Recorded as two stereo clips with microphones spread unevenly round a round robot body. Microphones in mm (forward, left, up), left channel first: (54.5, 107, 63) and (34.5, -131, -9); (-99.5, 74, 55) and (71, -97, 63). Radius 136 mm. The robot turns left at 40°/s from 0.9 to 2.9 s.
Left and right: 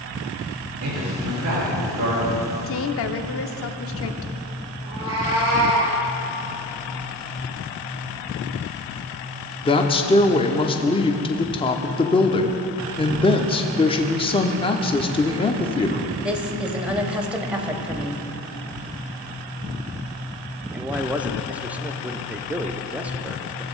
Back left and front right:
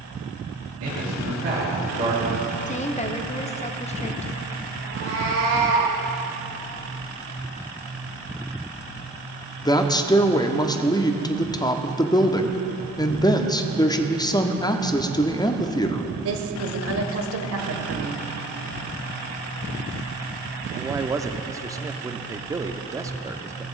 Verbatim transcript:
Obtained by rigorous self-restraint. That stairway must lead to the top of the building, and thence there should be some access to the amphitheater. This is an unaccustomed effort for me. Why was it that Mister Smith wouldn't pay Billy the desk clerk?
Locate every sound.
0.8 s a man speaking: 70° right, 5.5 m; by 2.5 s 130° right, 5.5 m
2.6 s a woman speaking: 105° left, 1.0 m; by 4.3 s 95° left, 1.0 m
4.8 s a cat meowing: 65° right, 5 m
9.6 s a woman speaking: 165° left, 0.8 m
16.2 s a woman speaking: 15° right, 1.8 m
20.7 s a man speaking: 110° right, 0.7 m